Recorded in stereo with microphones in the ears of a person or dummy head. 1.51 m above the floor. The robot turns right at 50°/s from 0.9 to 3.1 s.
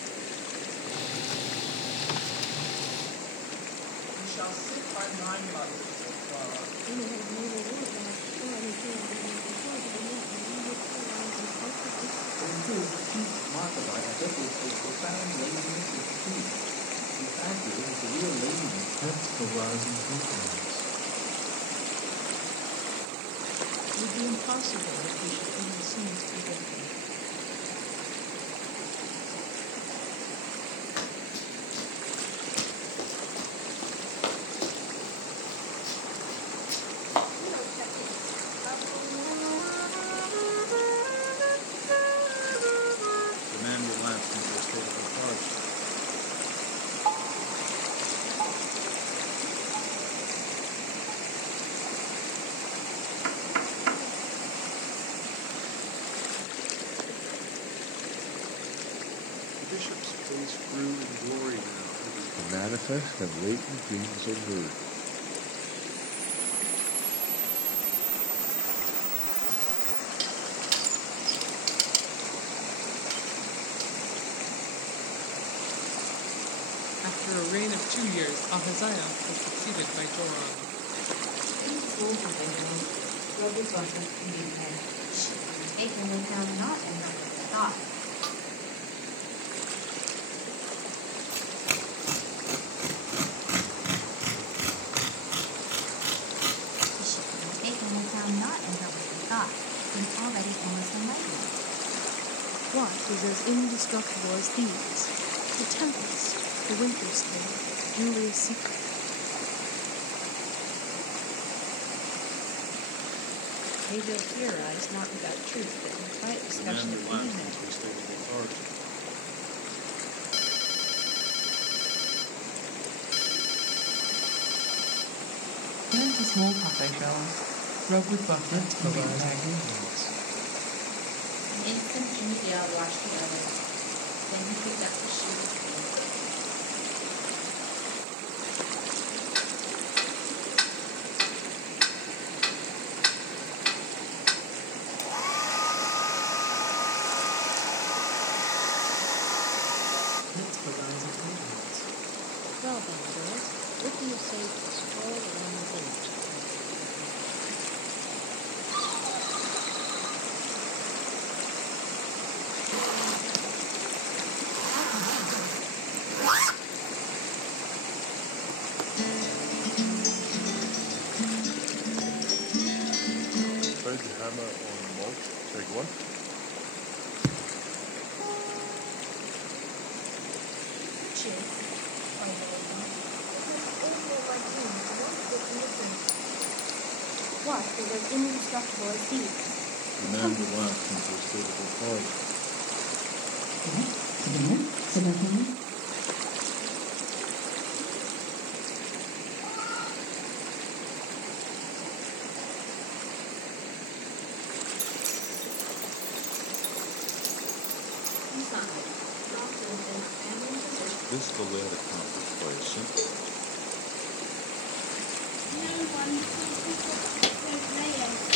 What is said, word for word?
shall sit by my mother, said Clara. Indeed, the chief Martha-bite is profound laziness of speech. The fact is that the real laziness hurts the rising confidence. It would be impossible that we should even seem to be different. The manifest and latent dreams of birth. After a reign of two years, Ahaziah was succeeded by Joram. Taken was now not in her thought. What is as indestructible as these? The Tempest, the Winter's Tale, Julia's Secret. They will theorize not without truth, but in quiet discussion of any matter. Turn to small pate shells, rub with butter to provide ingredients. Instant India washed the other. Then he picked up the sheet. Let's provide ingredients. Well then, girls, what do you say to stroll around the village? Hammer on malt, take one. Cheers. What is as indestructible as these? The man who laughs into a suitable cause. This delay accomplished by a simple. No one can pick up the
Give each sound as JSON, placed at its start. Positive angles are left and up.
{"t": 4.2, "sound": "a woman speaking", "side_deg": 20, "distance_m": 8.0}
{"t": 6.9, "sound": "a woman speaking", "side_deg": 25, "distance_m": 2.5}
{"t": 12.4, "sound": "a man speaking", "side_deg": 25, "distance_m": 3.0}
{"t": 19.0, "sound": "a man speaking", "side_deg": 25, "distance_m": 2.5}
{"t": 24.0, "sound": "a woman speaking", "side_deg": -50, "distance_m": 1.4}
{"t": 31.0, "sound": "running footsteps", "side_deg": 65, "distance_m": 5.0}
{"t": 37.4, "sound": "a woman speaking", "side_deg": 60, "distance_m": 5.5}
{"t": 38.9, "sound": "a flute", "side_deg": -75, "distance_m": 0.6}
{"t": 43.5, "sound": "a man speaking", "side_deg": 75, "distance_m": 1.0}
{"t": 47.0, "sound": "a bell", "side_deg": -30, "distance_m": 0.9}
{"t": 53.2, "sound": "knocking", "side_deg": -65, "distance_m": 1.4}
{"t": 59.6, "sound": "a man speaking", "side_deg": -75, "distance_m": 1.5}
{"t": 62.4, "sound": "a man speaking", "side_deg": -15, "distance_m": 0.6}
{"t": 65.9, "sound": "a camera shutter", "side_deg": -65, "distance_m": 0.9}
{"t": 70.1, "sound": "crushing", "side_deg": -45, "distance_m": 3.5}
{"t": 77.0, "sound": "a woman speaking", "side_deg": 65, "distance_m": 1.1}
{"t": 81.6, "sound": "a woman speaking", "side_deg": 80, "distance_m": 7.0}
{"t": 85.1, "sound": "a woman speaking", "side_deg": 80, "distance_m": 3.5}
{"t": 88.2, "sound": "a snare drum", "side_deg": -60, "distance_m": 1.5}
{"t": 91.3, "sound": "tearing paper", "side_deg": -15, "distance_m": 1.4}
{"t": 97.0, "sound": "a woman speaking", "side_deg": -85, "distance_m": 1.7}
{"t": 102.7, "sound": "a woman speaking", "side_deg": 65, "distance_m": 0.6}
{"t": 108.7, "sound": "a clap", "side_deg": 30, "distance_m": 1.6}
{"t": 113.9, "sound": "a woman speaking", "side_deg": 45, "distance_m": 1.8}
{"t": 116.5, "sound": "a man speaking", "side_deg": -65, "distance_m": 1.6}
{"t": 120.3, "sound": "a ringtone", "side_deg": 45, "distance_m": 0.7}
{"t": 125.9, "sound": "a woman speaking", "side_deg": -60, "distance_m": 1.4}
{"t": 128.5, "sound": "a man speaking", "side_deg": -30, "distance_m": 1.7}
{"t": 131.5, "sound": "a woman speaking", "side_deg": 55, "distance_m": 4.0}
{"t": 136.0, "sound": "a cowbell", "side_deg": 65, "distance_m": 1.5}
{"t": 139.3, "sound": "ticking", "side_deg": 10, "distance_m": 2.5}
{"t": 145.0, "sound": "a hair dryer", "side_deg": 15, "distance_m": 0.6}
{"t": 150.3, "sound": "a man speaking", "side_deg": -65, "distance_m": 1.8}
{"t": 152.6, "sound": "a woman speaking", "side_deg": -25, "distance_m": 0.8}
{"t": 158.7, "sound": "laughter", "side_deg": -20, "distance_m": 5.5}
{"t": 162.7, "sound": "a zipper", "side_deg": -80, "distance_m": 0.7}
{"t": 169.0, "sound": "a guitar", "side_deg": 55, "distance_m": 2.0}
{"t": 173.8, "sound": "hammering", "side_deg": -15, "distance_m": 0.9}
{"t": 178.2, "sound": "a guitar", "side_deg": 50, "distance_m": 3.5}
{"t": 181.0, "sound": "a woman speaking", "side_deg": -65, "distance_m": 1.4}
{"t": 186.1, "sound": "a clink", "side_deg": 60, "distance_m": 0.8}
{"t": 187.4, "sound": "a woman speaking", "side_deg": -10, "distance_m": 1.6}
{"t": 190.0, "sound": "a man speaking", "side_deg": 25, "distance_m": 1.5}
{"t": 193.7, "sound": "a woman speaking", "side_deg": 45, "distance_m": 2.5}
{"t": 199.4, "sound": "a cat meowing", "side_deg": 25, "distance_m": 4.5}
{"t": 204.8, "sound": "keys jangling", "side_deg": -15, "distance_m": 3.0}
{"t": 208.3, "sound": "a woman speaking", "side_deg": -40, "distance_m": 5.0}
{"t": 211.1, "sound": "a man speaking", "side_deg": 30, "distance_m": 0.8}
{"t": 213.0, "sound": "a cowbell", "side_deg": 40, "distance_m": 1.0}
{"t": 215.4, "sound": "a child speaking", "side_deg": 40, "distance_m": 1.4}